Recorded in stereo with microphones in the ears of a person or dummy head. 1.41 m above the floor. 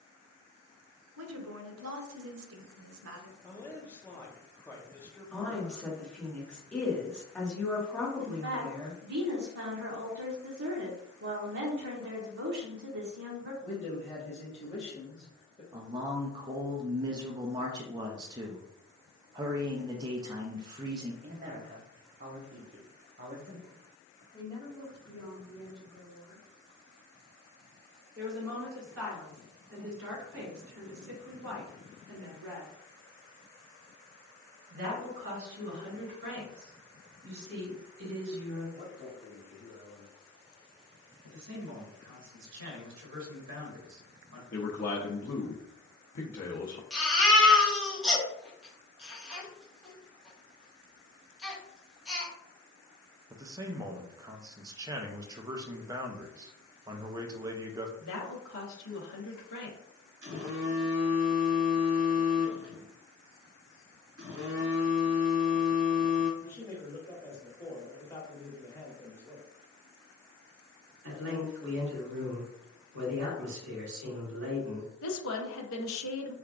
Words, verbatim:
Winterborn had lost his instincts in this matter. Oh, it's like, cried Mister I, said the Phoenix, is, as you are probably aware, Venus found her altars deserted, while men turned their devotion to this young person. Windu had his intuitions. A long, cold, miserable march it was, too. Hurrying in the daytime and freezing. In America, our people, our people. They never looked beyond the edge of their work. There was a moment of silence, then his dark face turned to sickly white, and then red. That will cost you a hundred francs. You see, it is your... What will you At the same moment, Constance Channing was traversing the boundaries. They were clad in blue, pigtails. At the same moment, Constance Channing was traversing the boundaries, on her way to Lady Augusta. That will cost you a hundred francs. Shoemaker looked up as before, but without removing the hand from his work. At length we entered a room where the atmosphere seemed laden. This one had been a shade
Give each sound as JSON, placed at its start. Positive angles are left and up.
{"t": 1.2, "sound": "a woman speaking", "side_deg": -85, "distance_m": 0.7}
{"t": 3.4, "sound": "a man speaking", "side_deg": 10, "distance_m": 0.9}
{"t": 5.3, "sound": "a woman speaking", "side_deg": 5, "distance_m": 1.6}
{"t": 8.2, "sound": "a woman speaking", "side_deg": -65, "distance_m": 0.6}
{"t": 13.6, "sound": "a man speaking", "side_deg": 35, "distance_m": 1.2}
{"t": 15.7, "sound": "a man speaking", "side_deg": -25, "distance_m": 0.5}
{"t": 21.2, "sound": "a man speaking", "side_deg": -40, "distance_m": 0.8}
{"t": 24.3, "sound": "a woman speaking", "side_deg": 20, "distance_m": 1.3}
{"t": 28.1, "sound": "a woman speaking", "side_deg": -75, "distance_m": 1.8}
{"t": 34.7, "sound": "a woman speaking", "side_deg": -65, "distance_m": 1.7}
{"t": 38.7, "sound": "a man speaking", "side_deg": 40, "distance_m": 1.8}
{"t": 41.2, "sound": "a man speaking", "side_deg": -70, "distance_m": 1.2}
{"t": 44.5, "sound": "a man speaking", "side_deg": 40, "distance_m": 0.5}
{"t": 46.9, "sound": "a baby crying", "side_deg": 0, "distance_m": 1.5}
{"t": 53.3, "sound": "a man speaking", "side_deg": -20, "distance_m": 0.6}
{"t": 58.0, "sound": "a woman speaking", "side_deg": 70, "distance_m": 0.6}
{"t": 60.2, "sound": "a phone buzzing", "side_deg": -75, "distance_m": 1.3}
{"t": 66.4, "sound": "a man speaking", "side_deg": 10, "distance_m": 0.8}
{"t": 71.0, "sound": "a man speaking", "side_deg": -65, "distance_m": 1.5}
{"t": 75.0, "sound": "a woman speaking", "side_deg": 80, "distance_m": 0.7}